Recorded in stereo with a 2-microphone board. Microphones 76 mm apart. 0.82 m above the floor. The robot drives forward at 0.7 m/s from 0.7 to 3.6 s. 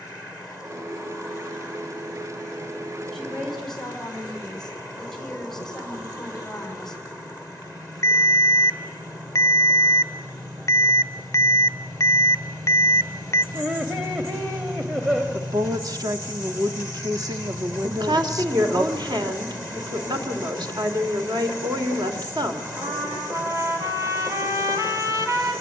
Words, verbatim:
She raised herself on her knees, the tears suddenly filled her eyes. The bullet striking the wooden casing of the window. Clasping your own hand, you put uppermost either your right or your left thumb.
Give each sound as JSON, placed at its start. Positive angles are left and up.
{"t": 3.1, "sound": "a woman speaking", "side_deg": 5, "distance_m": 5.0}
{"t": 8.0, "sound": "a ringtone", "side_deg": 40, "distance_m": 0.6}
{"t": 13.5, "sound": "laughter", "side_deg": -30, "distance_m": 1.7}
{"t": 15.3, "sound": "a woman speaking", "side_deg": -55, "distance_m": 1.3}
{"t": 17.8, "sound": "a woman speaking", "side_deg": -65, "distance_m": 2.5}
{"t": 22.8, "sound": "a trumpet", "side_deg": -45, "distance_m": 3.0}